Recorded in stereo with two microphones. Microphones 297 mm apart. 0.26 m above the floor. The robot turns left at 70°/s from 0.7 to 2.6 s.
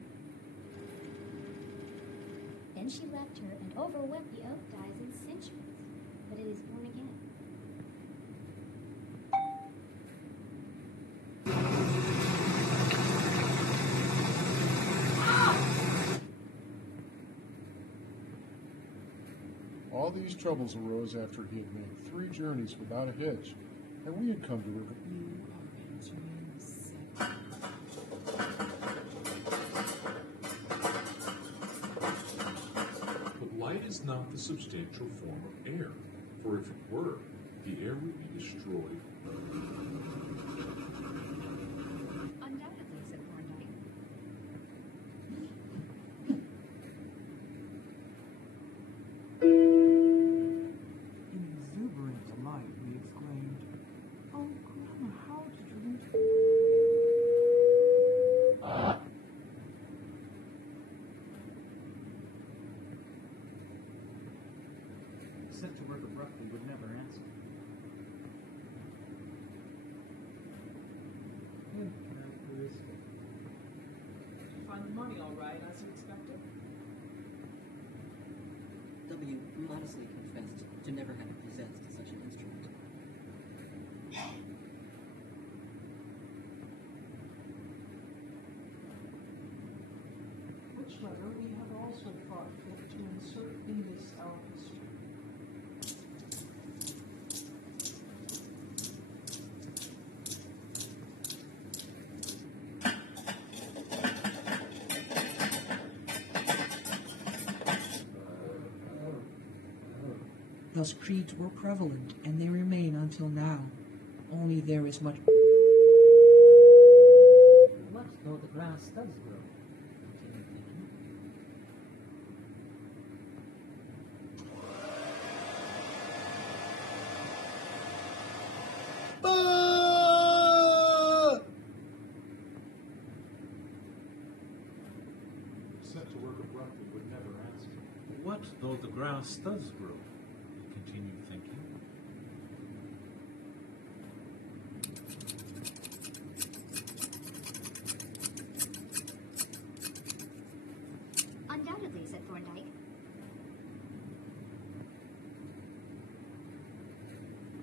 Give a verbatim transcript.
Then she left her and overwept. The oak dies in centuries, but it is born again. All these troubles arose after he had made three journeys without a hitch, and we had come to River. You are entering the city. But light is not the substantial form of air, for if it were, the air would be destroyed. Undoubtedly, said Thorndyke. We exclaimed, "Oh, Grandma, how did you reach?" Set to work abruptly would never answer. Uncharacteristic. Did you find the money all right, as you expected? W modestly confessed to never having possessed such an instrument. Which letter we have also thought fit to insert in this our history. Thus creeds were prevalent, and they remain until now. Only there is much... What though the grass does grow? Set to work abruptly would never answer. What though the grass does grow? Continue thinking. Undoubtedly, said Thorndyke.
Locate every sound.
2.8 s a woman speaking: 30° left (ahead or behind), 1.9 m
4.3 s a woman speaking: 75° right (ahead or behind), 5 m
9.3 s a bell: 15° right (ahead or behind), 1.6 m
11.5 s boiling: 60° right (ahead or behind), 3 m
15.2 s a shout: 70° right (ahead or behind), 6.5 m
19.9 s a man speaking: 20° right (ahead or behind), 1.3 m
25.0 s a woman speaking: 65° right (ahead or behind), 5.5 m
27.2 s dishes clattering: 75° right (ahead or behind), 8.5 m
33.4 s a man speaking: 60° right (ahead or behind), 4 m
39.2 s writing: 60° right (ahead or behind), 1.0 m
42.4 s a woman speaking: 20° right (ahead or behind), 4 m
45.3 s a whoosh: 45° right (ahead or behind), 2.5 m
49.4 s a piano: 50° right (ahead or behind), 6.5 m
51.3 s a woman speaking: 20° right (ahead or behind), 1.9 m
56.1 s an alarm: 35° right (ahead or behind), 2 m
58.6 s a whoosh: 20° right (ahead or behind), 0.6 m
65.5 s a man speaking: 50° right (ahead or behind), 1.4 m
71.7 s a man speaking: 55° right (ahead or behind), 3.5 m
74.5 s a woman speaking: 70° right (ahead or behind), 4.5 m
79.1 s a man speaking: 35° right (ahead or behind), 4 m
84.1 s a sneeze: 70° right (ahead or behind), 10 m
90.8 s a woman speaking: 75° right (ahead or behind), 9 m
95.8 s dripping: 70° right (ahead or behind), 4.5 m
102.8 s dishes clattering: 25° left (ahead or behind), 1.2 m
108.1 s a cough: 70° right (ahead or behind), 6.5 m
110.7 s a woman speaking: 45° right (ahead or behind), 2 m
115.3 s an alarm: centre (ahead or behind), 0.6 m
117.8 s a man speaking: 60° right (ahead or behind), 4.5 m
124.4 s a hair dryer: 70° right (ahead or behind), 8.5 m
129.2 s a scream: 15° left (ahead or behind), 1.1 m
135.8 s a man speaking: 80° right, 6 m
138.1 s a man speaking: 65° right (ahead or behind), 3.5 m
144.8 s scissors: 55° left (ahead or behind), 1.0 m
151.5 s a woman speaking: 65° right (ahead or behind), 3.5 m